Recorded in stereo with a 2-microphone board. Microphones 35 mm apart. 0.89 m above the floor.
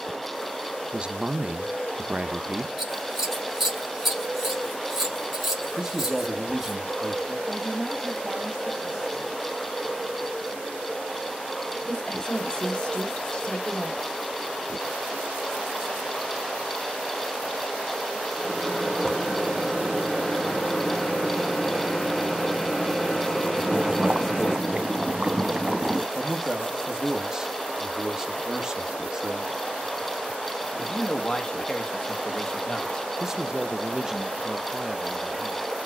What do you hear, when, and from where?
0.9 s a man speaking: 30° right (ahead or behind), 0.8 m
2.8 s scissors: centre (ahead or behind), 5 m
5.8 s a man speaking: 15° right (ahead or behind), 1.5 m
7.5 s a woman speaking: 15° right (ahead or behind), 4 m
11.9 s a woman speaking: 30° left (ahead or behind), 4 m
18.4 s a microwave: 10° left (ahead or behind), 3 m
23.6 s boiling: 25° right (ahead or behind), 1.3 m
26.1 s a man speaking: 15° right (ahead or behind), 1.5 m
30.8 s a man speaking: 25° left (ahead or behind), 1.8 m
33.2 s a man speaking: 15° right (ahead or behind), 0.6 m